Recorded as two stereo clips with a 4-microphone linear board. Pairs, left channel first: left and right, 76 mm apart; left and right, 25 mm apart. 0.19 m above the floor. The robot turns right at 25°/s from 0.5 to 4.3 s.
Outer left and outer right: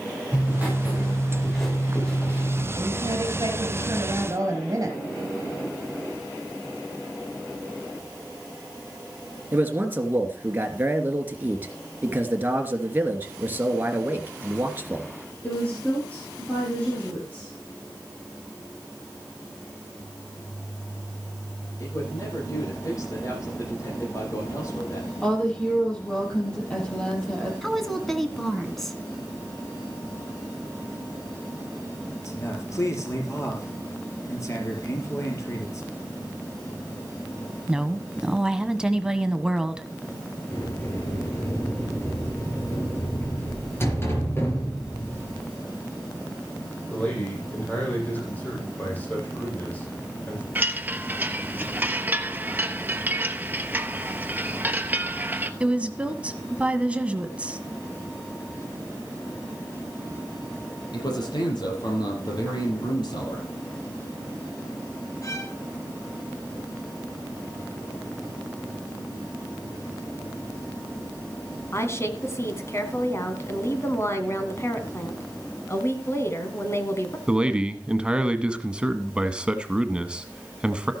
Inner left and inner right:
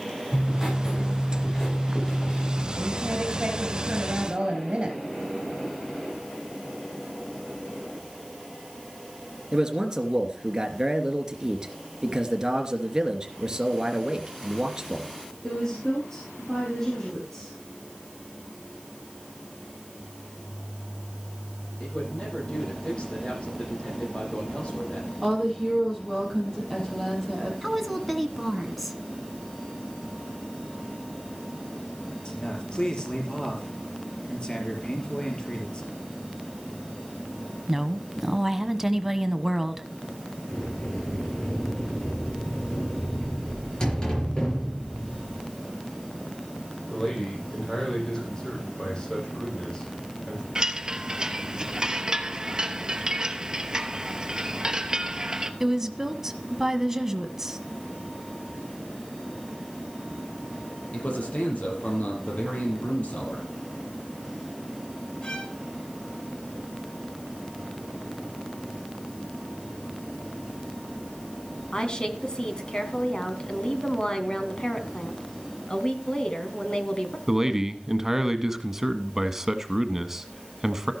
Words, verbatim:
There was once a wolf who got very little to eat because the dogs of the village were so wide awake and watchful. It was built by the Jesuits. It would never do to fix the doubts of the detective by going elsewhere then. All the heroes welcomed Atalanta. How is old Betty Barnes? Tina, please leave off. Prince Andrew painfully entreated. No, no, I haven't anybody in the world. The lady, entirely disconcerted by such rudeness, and it was built by the Jesuits. It was a stanza from the Bavarian broom cellar. I shake the seeds carefully out and leave them lying round the parent plant. A week later, when they will be... The lady, entirely disconcerted by such rudeness, and fr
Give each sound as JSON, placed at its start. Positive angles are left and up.
{"t": 0.3, "sound": "writing", "azimuth_deg": -20, "distance_m": 8.0}
{"t": 2.8, "sound": "a woman speaking", "azimuth_deg": -80, "distance_m": 3.5}
{"t": 9.5, "sound": "a man speaking", "side_deg": -25, "distance_m": 2.5}
{"t": 15.4, "sound": "a woman speaking", "side_deg": 20, "distance_m": 6.0}
{"t": 21.8, "sound": "a man speaking", "side_deg": 45, "distance_m": 9.5}
{"t": 25.2, "sound": "a woman speaking", "side_deg": 15, "distance_m": 5.0}
{"t": 27.6, "sound": "a woman speaking", "side_deg": 5, "distance_m": 2.5}
{"t": 32.2, "sound": "a man speaking", "side_deg": 40, "distance_m": 4.5}
{"t": 37.7, "sound": "a woman speaking", "side_deg": -10, "distance_m": 1.0}
{"t": 40.5, "sound": "a sliding door", "side_deg": 35, "distance_m": 4.5}
{"t": 46.9, "sound": "a man speaking", "side_deg": 20, "distance_m": 9.0}
{"t": 50.5, "sound": "a chime", "side_deg": -25, "distance_m": 0.9}
{"t": 55.6, "sound": "a woman speaking", "side_deg": -15, "distance_m": 1.4}
{"t": 60.9, "sound": "a man speaking", "side_deg": 65, "distance_m": 6.0}
{"t": 65.2, "sound": "a violin", "side_deg": 45, "distance_m": 2.5}
{"t": 71.7, "sound": "a woman speaking", "side_deg": 35, "distance_m": 1.9}
{"t": 77.3, "sound": "a man speaking", "side_deg": -15, "distance_m": 1.3}